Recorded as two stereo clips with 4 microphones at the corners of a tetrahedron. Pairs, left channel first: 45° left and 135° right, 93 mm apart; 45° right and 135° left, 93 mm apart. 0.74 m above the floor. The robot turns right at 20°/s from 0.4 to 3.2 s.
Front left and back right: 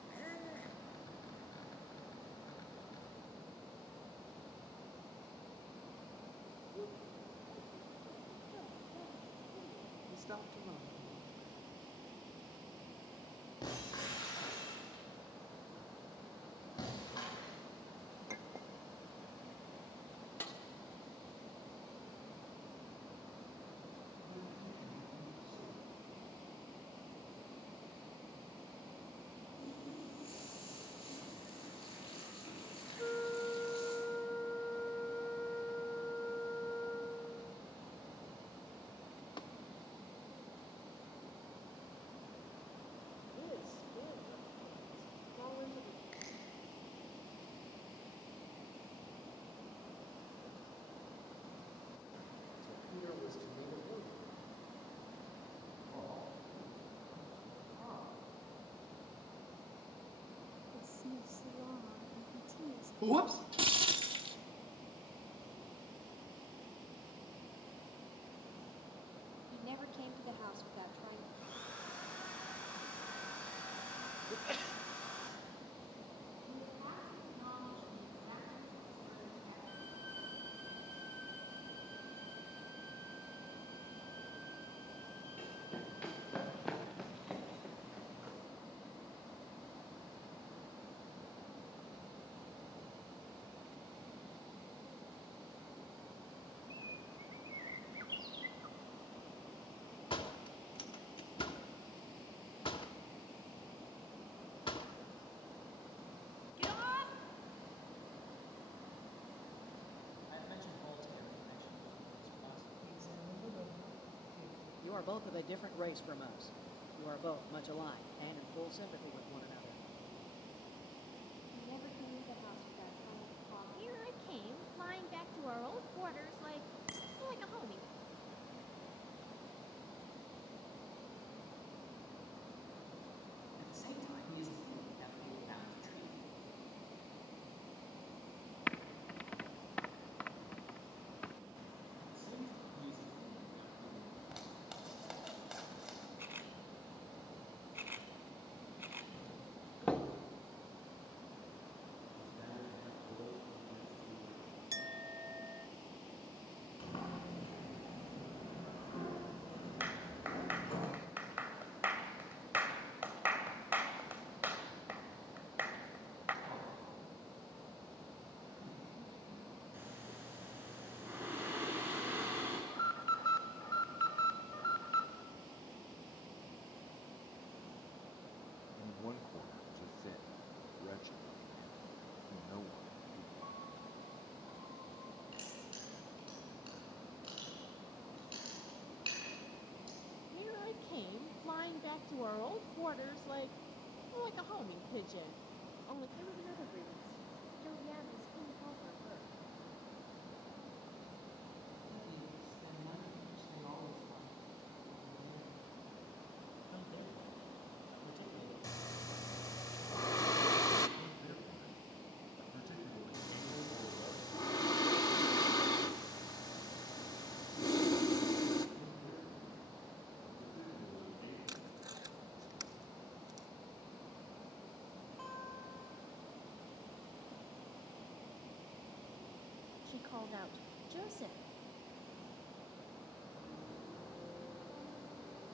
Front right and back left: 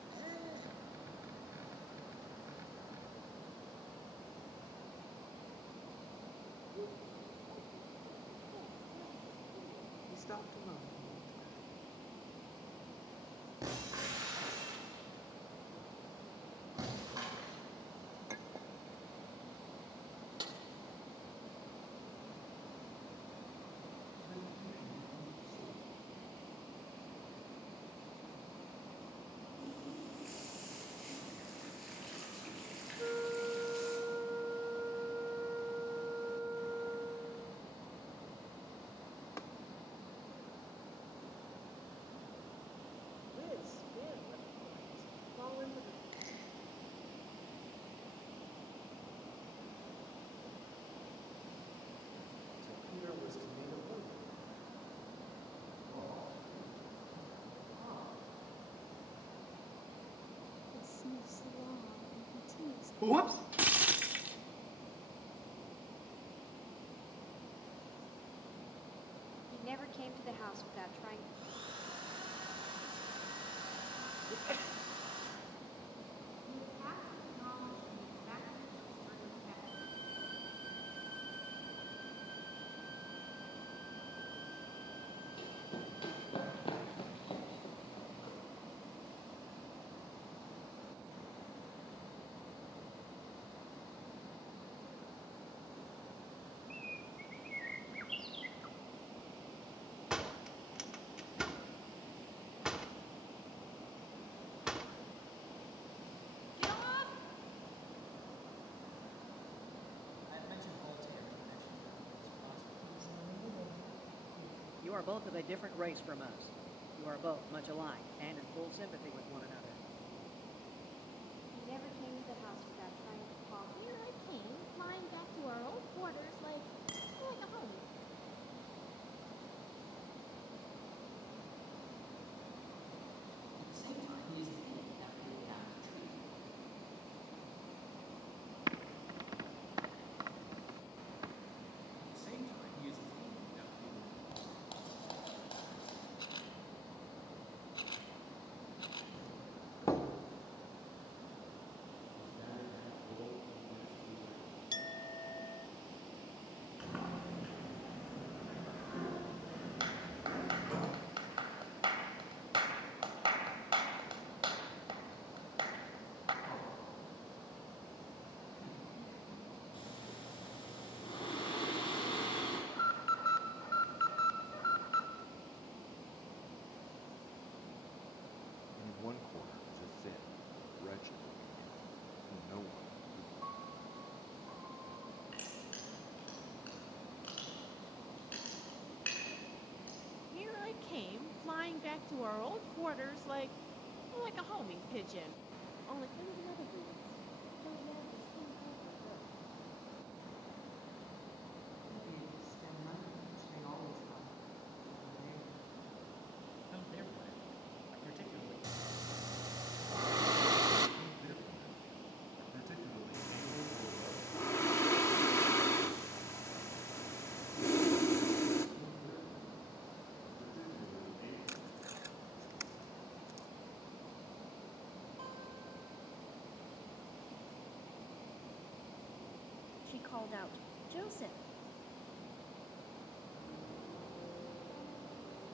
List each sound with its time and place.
0.1 s a squeak: 110° left, 1.4 m; by 0.8 s 120° left, 1.4 m
6.7 s a woman speaking: 120° left, 2.5 m
10.1 s a woman speaking: 95° right, 1.5 m
13.6 s breaking glass: 85° left, 10 m
18.3 s a clink: straight behind, 0.7 m
20.4 s a snare drum: 110° left, 2 m
24.2 s a man speaking: 125° right, 6 m
29.6 s a running tap: 45° left, 10 m
33.0 s a flute: 95° left, 0.5 m
39.4 s tapping: 10° left, 0.9 m
43.3 s a woman speaking: 80° left, 2.5 m
46.1 s a finger snap: 120° left, 6.5 m
52.6 s a man speaking: 85° left, 4.5 m
55.7 s a man speaking: 145° left, 6 m
60.7 s a woman speaking: 80° right, 0.8 m
63.0 s breaking glass: 155° right, 0.9 m
69.5 s a woman speaking: 125° right, 1.5 m
71.3 s a drill: 120° left, 5 m
74.3 s a sneeze: 140° left, 0.6 m
76.5 s a woman speaking: 160° right, 7.5 m
79.7 s a violin: 115° left, 9.5 m
85.4 s running footsteps: 25° right, 6.5 m; by 88.4 s 70° right, 6 m
96.7 s a bird: 125° right, 0.9 m
100.1 s a door slam: 55° left, 1.4 m
106.6 s a shout: 70° right, 2 m
110.3 s a man speaking: 90° left, 5 m
112.8 s a woman speaking: 165° left, 3.5 m
114.8 s a man speaking: 70° left, 0.9 m
121.5 s a woman speaking: 45° left, 1.6 m
123.8 s a woman speaking: 55° right, 0.8 m
126.9 s a bicycle bell: 155° left, 4 m
133.6 s a man speaking: 100° left, 6 m
138.7 s typing on a keyboard: 115° left, 0.6 m
142.0 s a man speaking: 140° right, 9 m
144.2 s a zipper: 50° right, 5 m
146.2 s a camera shutter: 75° right, 1.3 m
149.1 s a doorbell: 25° right, 1.9 m
152.2 s a man speaking: 170° left, 9.5 m
154.7 s a clink: 80° right, 0.6 m
156.8 s a sliding door: 55° left, 9.5 m
159.8 s a clap: 155° left, 2.5 m
166.4 s laughter: 100° right, 6.5 m
169.7 s breathing: 70° right, 7 m
172.7 s an alarm: straight ahead, 1.6 m
178.8 s a man speaking: 5° left, 0.9 m
183.4 s a piano: 165° right, 3 m
185.3 s crushing: 115° right, 9 m
190.3 s a woman speaking: 45° left, 0.6 m
196.2 s a woman speaking: 45° right, 1.3 m
201.9 s a woman speaking: 100° right, 7 m
206.7 s a man speaking: 55° left, 4 m
208.6 s breathing: 95° left, 1.3 m
211.0 s a man speaking: 85° left, 4.5 m
213.1 s breathing: 10° left, 1.4 m
218.8 s a man speaking: 15° left, 8 m
221.5 s tape being pulled: 175° right, 0.6 m
225.2 s a guitar: 135° left, 5 m
229.8 s a woman speaking: 105° right, 1.1 m
233.4 s a piano: 50° right, 8.5 m